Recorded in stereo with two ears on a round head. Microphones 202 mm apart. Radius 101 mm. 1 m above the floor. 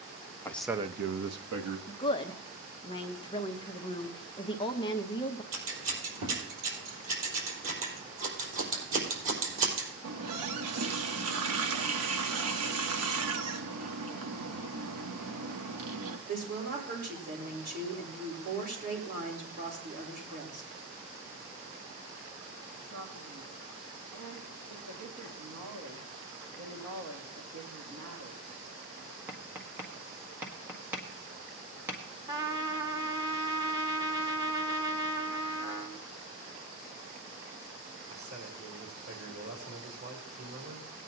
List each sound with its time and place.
0.5 s a man speaking: 10° left (ahead or behind), 0.9 m; by 1.8 s 65° right (ahead or behind), 1.3 m
1.9 s a woman speaking: 20° left (ahead or behind), 0.8 m
5.5 s scissors: 65° right (ahead or behind), 4.5 m
10.0 s a running tap: 70° right (ahead or behind), 1.1 m
16.3 s a woman speaking: 40° right (ahead or behind), 4 m
22.9 s a man speaking: 75° right (ahead or behind), 1.8 m
29.3 s tapping: 10° right (ahead or behind), 1.4 m
32.3 s a trumpet: 20° right (ahead or behind), 0.8 m
38.1 s a man speaking: 65° right (ahead or behind), 3.5 m